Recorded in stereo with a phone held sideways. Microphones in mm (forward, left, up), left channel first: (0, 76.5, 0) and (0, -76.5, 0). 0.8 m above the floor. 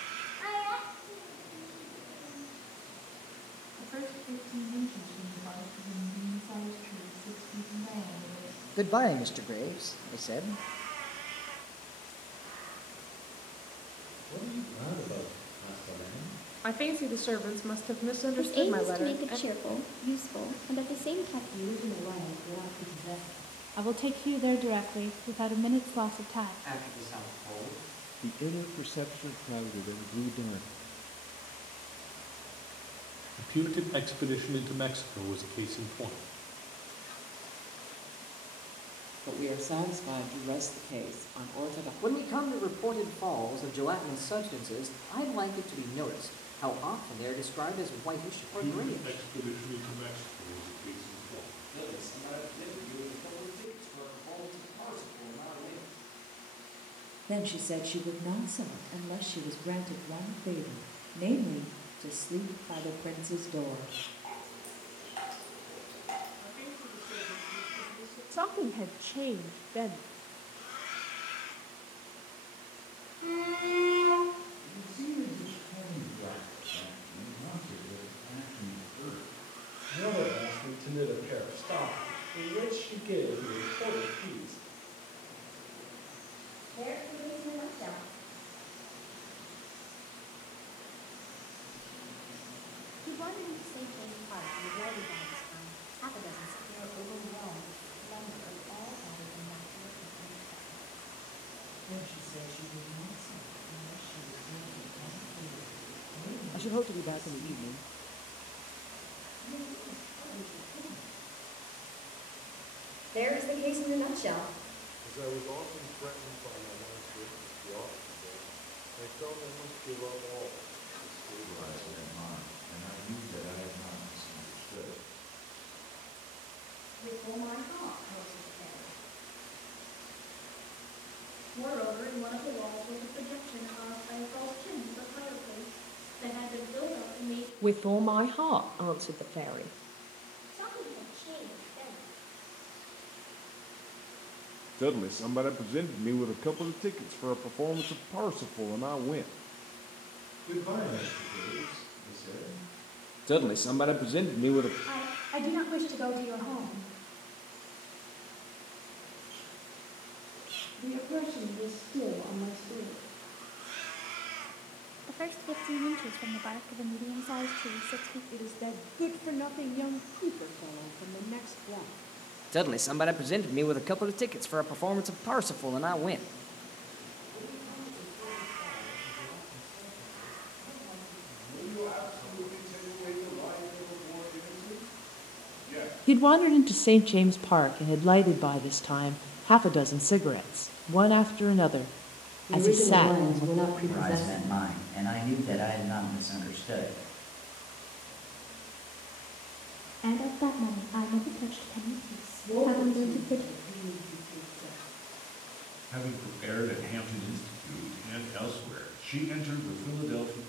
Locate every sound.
0.4 s a child speaking: 5° right (ahead or behind), 1.6 m; by 2.5 s 45° right (ahead or behind), 3 m
3.8 s a woman speaking: 15° right (ahead or behind), 5 m
8.8 s a man speaking: 25° left (ahead or behind), 0.7 m
14.3 s a man speaking: 65° left (ahead or behind), 2.5 m
16.6 s a woman speaking: 10° left (ahead or behind), 1.2 m
18.4 s a woman speaking: 35° left (ahead or behind), 1.2 m
21.5 s a woman speaking: 25° left (ahead or behind), 10 m
23.8 s a woman speaking: 35° right (ahead or behind), 0.9 m
26.6 s a man speaking: centre (ahead or behind), 7 m
28.2 s a man speaking: 45° left (ahead or behind), 0.7 m
33.4 s a man speaking: 30° right (ahead or behind), 1.4 m
39.3 s a woman speaking: 45° right (ahead or behind), 1.4 m
42.0 s a man speaking: 30° left (ahead or behind), 1.5 m
48.4 s a man speaking: 30° left (ahead or behind), 8.5 m
51.7 s a man speaking: 70° left (ahead or behind), 4 m
57.3 s a woman speaking: 60° right (ahead or behind), 1.4 m
64.2 s dripping: 55° left (ahead or behind), 6.5 m
66.4 s a woman speaking: 60° left (ahead or behind), 8 m
68.3 s a woman speaking: 15° right (ahead or behind), 0.6 m
73.2 s a shout: 80° right, 4.5 m
74.6 s a man speaking: 60° left (ahead or behind), 4 m
79.9 s a man speaking: 75° right (ahead or behind), 3.5 m
86.8 s a woman speaking: 25° left (ahead or behind), 4.5 m
91.7 s a whoosh: 80° right, 4.5 m
93.1 s a woman speaking: 25° left (ahead or behind), 2 m
96.7 s a woman speaking: 20° left (ahead or behind), 3.5 m
101.9 s a woman speaking: 50° left (ahead or behind), 6.5 m
106.5 s a man speaking: 40° left (ahead or behind), 0.6 m
109.4 s a woman speaking: 45° left (ahead or behind), 8 m
113.1 s a woman speaking: 55° right (ahead or behind), 2.5 m
115.0 s a man speaking: centre (ahead or behind), 2.0 m
121.4 s a man speaking: 25° left (ahead or behind), 6.5 m
127.0 s a man speaking: 75° left (ahead or behind), 6.5 m
131.6 s a woman speaking: 20° left (ahead or behind), 8.5 m
137.6 s a man speaking: 45° right (ahead or behind), 0.6 m
140.5 s a woman speaking: 55° right (ahead or behind), 4 m
144.8 s a man speaking: 10° right (ahead or behind), 0.5 m
150.5 s a man speaking: 50° left (ahead or behind), 7.5 m
153.3 s a man speaking: 35° left (ahead or behind), 0.7 m
154.9 s a woman speaking: 20° right (ahead or behind), 4.5 m
160.8 s a woman speaking: 40° right (ahead or behind), 2.5 m
165.1 s a woman speaking: 15° right (ahead or behind), 0.7 m
168.3 s a woman speaking: 50° left (ahead or behind), 1.1 m
172.5 s a man speaking: centre (ahead or behind), 0.6 m
177.3 s a man speaking: 55° right (ahead or behind), 4.5 m
181.5 s a man speaking: 80° left, 5 m
186.1 s a woman speaking: 35° left (ahead or behind), 0.5 m
192.5 s a woman speaking: centre (ahead or behind), 2 m
193.9 s a man speaking: 15° left (ahead or behind), 4 m
200.0 s a woman speaking: 45° left (ahead or behind), 1.4 m
202.4 s a woman speaking: 45° left (ahead or behind), 9.5 m
205.9 s a man speaking: 5° right (ahead or behind), 5.5 m